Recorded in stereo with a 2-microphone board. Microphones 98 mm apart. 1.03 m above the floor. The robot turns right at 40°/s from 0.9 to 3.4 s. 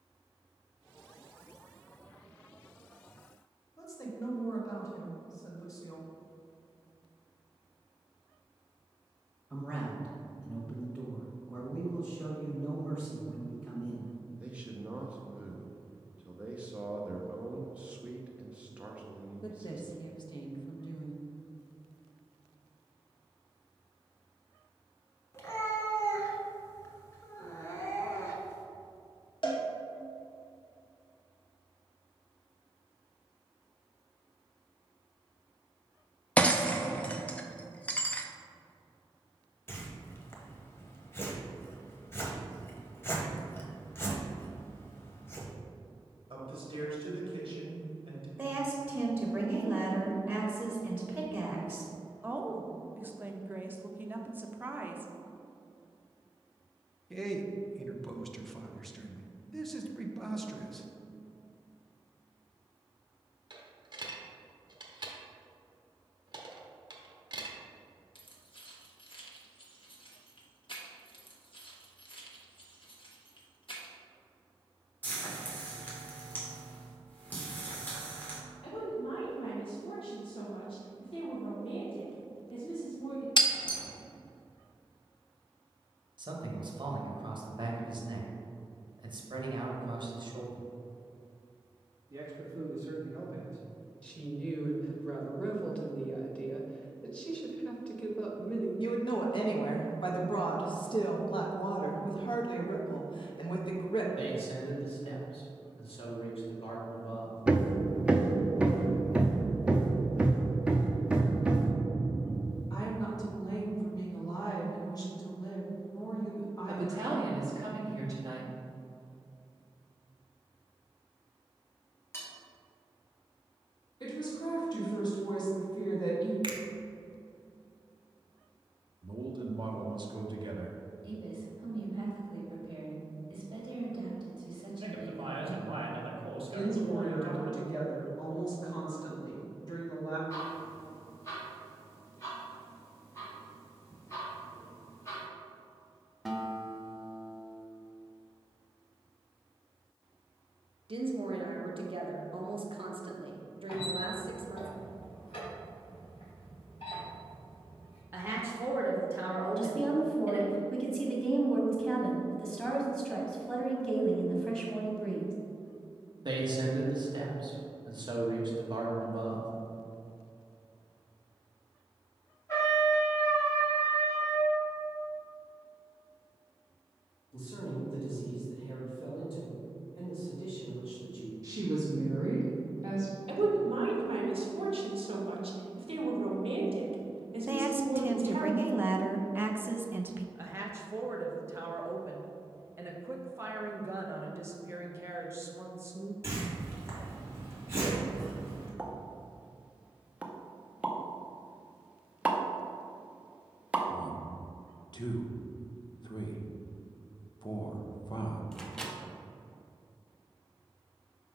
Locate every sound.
3.8 s a woman speaking: 35° left (ahead or behind), 1.5 m
9.5 s a man speaking: 5° left (ahead or behind), 1.1 m
14.4 s a man speaking: 15° right (ahead or behind), 0.6 m
19.4 s a woman speaking: 50° left (ahead or behind), 0.9 m
25.3 s a cat meowing: 30° left (ahead or behind), 1.1 m
29.4 s a cowbell: 55° left (ahead or behind), 1.1 m
36.4 s breaking glass: 15° left (ahead or behind), 0.5 m
39.7 s a whoosh: 25° left (ahead or behind), 1.0 m
46.3 s a man speaking: 65° right (ahead or behind), 1.8 m
48.4 s a woman speaking: 15° right (ahead or behind), 0.9 m
52.2 s a woman speaking: 20° right (ahead or behind), 0.6 m
57.1 s a man speaking: centre (ahead or behind), 0.6 m
63.5 s a dropped coin: 50° right (ahead or behind), 0.9 m
68.2 s keys jangling: 65° left (ahead or behind), 1.0 m
75.0 s frying: 20° left (ahead or behind), 1.9 m
78.6 s a woman speaking: 65° left (ahead or behind), 1.1 m
83.4 s breaking glass: 50° left (ahead or behind), 0.9 m
86.2 s a man speaking: 55° right (ahead or behind), 0.9 m
92.1 s a man speaking: 35° right (ahead or behind), 1.7 m
94.0 s a woman speaking: 10° left (ahead or behind), 1.2 m
98.8 s a woman speaking: 55° left (ahead or behind), 1.0 m
104.2 s a man speaking: 80° left, 1.9 m
107.5 s hammering: 10° right (ahead or behind), 0.7 m
112.7 s a woman speaking: 40° left (ahead or behind), 1.5 m
116.7 s a woman speaking: 35° right (ahead or behind), 1.6 m
122.1 s cutlery clinking: 25° left (ahead or behind), 1.1 m
124.0 s a woman speaking: 45° left (ahead or behind), 1.3 m
126.4 s a finger snap: 55° right (ahead or behind), 0.7 m
129.0 s a man speaking: 55° right (ahead or behind), 0.6 m
131.0 s a woman speaking: 55° right (ahead or behind), 2 m
134.8 s a man speaking: 70° right (ahead or behind), 1.4 m
136.5 s a woman speaking: 45° left (ahead or behind), 2 m
140.3 s ticking: 30° left (ahead or behind), 1.8 m
146.2 s a guitar: centre (ahead or behind), 0.7 m
150.9 s a woman speaking: 65° right (ahead or behind), 0.9 m
153.7 s a squeak: 75° left (ahead or behind), 1.5 m
158.1 s a woman speaking: 25° right (ahead or behind), 1.6 m
159.6 s a woman speaking: 10° left (ahead or behind), 1.5 m
166.2 s a man speaking: 50° right (ahead or behind), 1.2 m
172.5 s a trumpet: 30° left (ahead or behind), 2 m
177.3 s a man speaking: 55° left (ahead or behind), 2 m
181.4 s a woman speaking: 35° right (ahead or behind), 1.5 m
183.3 s a woman speaking: 75° right (ahead or behind), 1.1 m
187.5 s a woman speaking: 20° right (ahead or behind), 0.6 m
190.3 s a woman speaking: 25° right (ahead or behind), 0.9 m
196.2 s a whoosh: 25° right (ahead or behind), 2 m
198.8 s a pop: 15° right (ahead or behind), 0.6 m
203.9 s a man speaking: 50° left (ahead or behind), 0.7 m
208.5 s a microwave: 5° left (ahead or behind), 0.8 m